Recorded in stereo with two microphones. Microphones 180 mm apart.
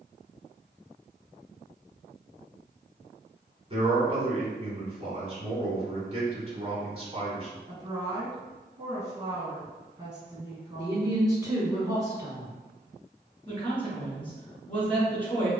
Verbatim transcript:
There are other inhuman flies, moreover, addicted to robbing spiders. A bride or a flower? asked the newcomer. The Indians, too, were hostile. The consequence was that the toy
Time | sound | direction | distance
3.7 | a man speaking | 35° right (ahead or behind) | 1.2 m
7.7 | a woman speaking | 25° right (ahead or behind) | 1.7 m
10.8 | a woman speaking | 20° right (ahead or behind) | 1.2 m
13.4 | a man speaking | 30° left (ahead or behind) | 1.4 m